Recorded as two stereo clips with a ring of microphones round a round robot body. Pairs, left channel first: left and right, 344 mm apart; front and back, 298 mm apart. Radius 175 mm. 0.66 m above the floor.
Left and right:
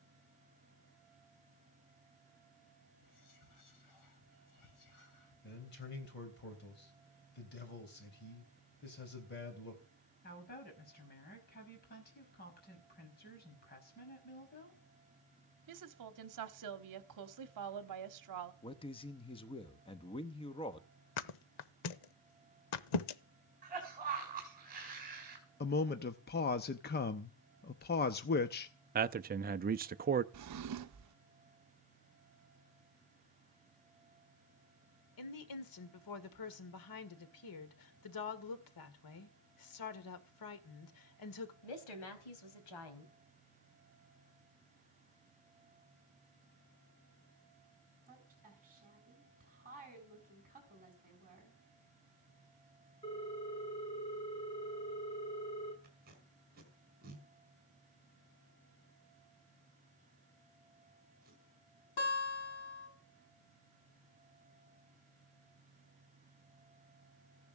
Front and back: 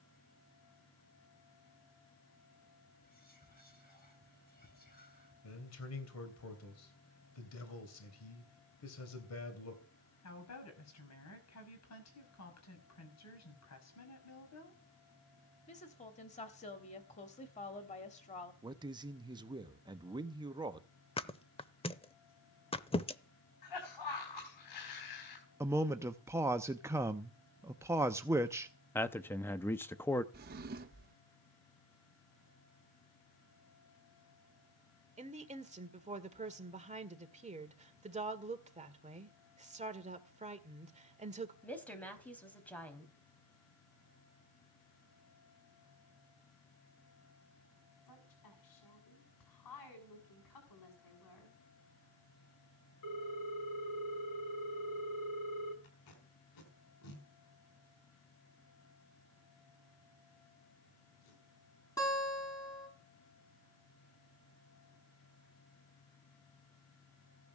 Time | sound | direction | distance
3.0 | whispering | 60° left | 6 m
5.4 | a man speaking | 30° left | 3 m
10.2 | a woman speaking | 25° left | 5.5 m
15.7 | a woman speaking | 65° right | 1.4 m
18.6 | a man speaking | 135° left | 0.9 m
21.2 | a thud | 70° left | 0.8 m
23.6 | a cough | 25° right | 4.5 m
25.6 | a man speaking | 110° left | 0.7 m
28.9 | a man speaking | 75° right | 0.5 m
30.3 | a drawer | 120° right | 0.7 m
35.2 | a woman speaking | 115° left | 2.0 m
41.6 | a woman speaking | 85° left | 4 m
48.1 | a woman speaking | 25° right | 6.5 m
53.0 | a ringtone | 15° left | 3.5 m
55.8 | tape being pulled | 25° right | 4.5 m
62.0 | a guitar | 80° left | 7.5 m